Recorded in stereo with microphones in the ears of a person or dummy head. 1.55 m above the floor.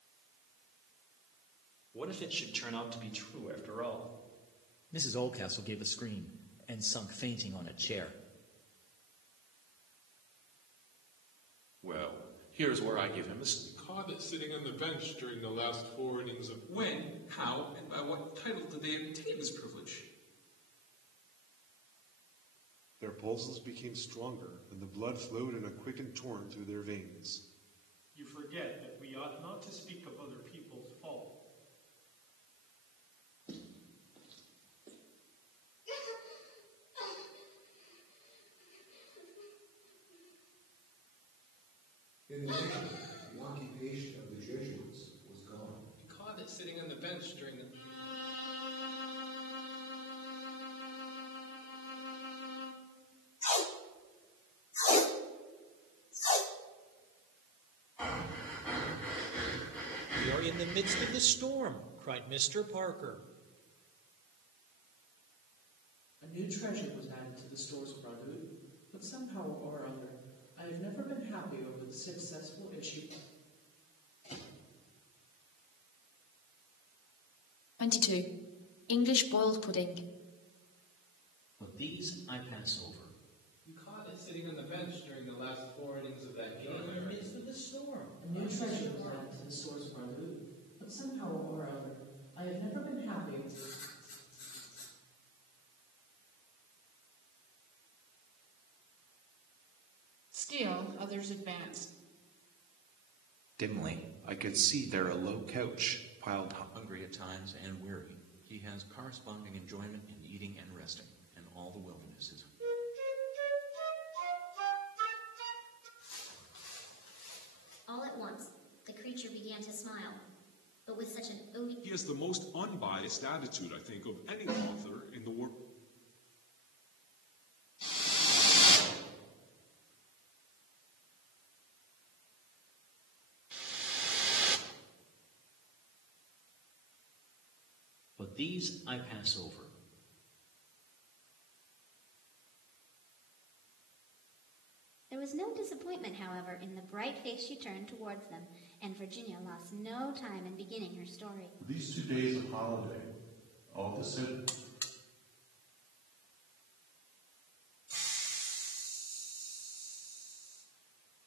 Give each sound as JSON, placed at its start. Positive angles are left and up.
{"t": 1.9, "sound": "a man speaking", "side_deg": 5, "distance_m": 1.3}
{"t": 4.9, "sound": "a man speaking", "side_deg": 15, "distance_m": 0.5}
{"t": 11.8, "sound": "a man speaking", "side_deg": -45, "distance_m": 1.1}
{"t": 13.7, "sound": "a man speaking", "side_deg": 40, "distance_m": 1.3}
{"t": 16.7, "sound": "a man speaking", "side_deg": 85, "distance_m": 1.6}
{"t": 23.0, "sound": "a man speaking", "side_deg": -20, "distance_m": 0.8}
{"t": 28.1, "sound": "a woman speaking", "side_deg": -5, "distance_m": 3.5}
{"t": 33.5, "sound": "footsteps", "side_deg": 10, "distance_m": 3.0}
{"t": 35.9, "sound": "a gasp", "side_deg": 40, "distance_m": 1.8}
{"t": 42.3, "sound": "a man speaking", "side_deg": 0, "distance_m": 5.0}
{"t": 46.0, "sound": "a man speaking", "side_deg": 55, "distance_m": 1.9}
{"t": 47.7, "sound": "a violin", "side_deg": 75, "distance_m": 3.0}
{"t": 53.4, "sound": "tape being pulled", "side_deg": 30, "distance_m": 0.7}
{"t": 58.0, "sound": "breathing", "side_deg": 5, "distance_m": 3.0}
{"t": 60.1, "sound": "a man speaking", "side_deg": -40, "distance_m": 0.7}
{"t": 66.2, "sound": "a woman speaking", "side_deg": 85, "distance_m": 5.5}
{"t": 73.1, "sound": "a microwave", "side_deg": 35, "distance_m": 2.5}
{"t": 77.8, "sound": "a woman speaking", "side_deg": 75, "distance_m": 0.7}
{"t": 81.6, "sound": "a man speaking", "side_deg": 15, "distance_m": 2.5}
{"t": 83.7, "sound": "a man speaking", "side_deg": 50, "distance_m": 2.5}
{"t": 86.5, "sound": "a man speaking", "side_deg": 50, "distance_m": 1.7}
{"t": 88.2, "sound": "a woman speaking", "side_deg": 30, "distance_m": 4.0}
{"t": 93.5, "sound": "writing", "side_deg": 75, "distance_m": 5.5}
{"t": 100.3, "sound": "a woman speaking", "side_deg": -40, "distance_m": 1.2}
{"t": 103.6, "sound": "a man speaking", "side_deg": -50, "distance_m": 0.9}
{"t": 106.7, "sound": "a man speaking", "side_deg": -15, "distance_m": 0.8}
{"t": 112.6, "sound": "a flute", "side_deg": -60, "distance_m": 2.0}
{"t": 116.0, "sound": "footsteps", "side_deg": 65, "distance_m": 4.5}
{"t": 117.9, "sound": "a woman speaking", "side_deg": 70, "distance_m": 1.8}
{"t": 121.8, "sound": "a man speaking", "side_deg": 65, "distance_m": 0.6}
{"t": 124.5, "sound": "a snare drum", "side_deg": 10, "distance_m": 3.0}
{"t": 127.8, "sound": "a whoosh", "side_deg": 30, "distance_m": 2.5}
{"t": 133.5, "sound": "a whoosh", "side_deg": -5, "distance_m": 0.7}
{"t": 138.2, "sound": "a man speaking", "side_deg": 5, "distance_m": 0.9}
{"t": 145.1, "sound": "a woman speaking", "side_deg": 5, "distance_m": 0.8}
{"t": 151.6, "sound": "a man speaking", "side_deg": -20, "distance_m": 2.5}
{"t": 154.5, "sound": "a buzzer", "side_deg": 10, "distance_m": 0.5}
{"t": 157.9, "sound": "a hiss", "side_deg": 15, "distance_m": 4.5}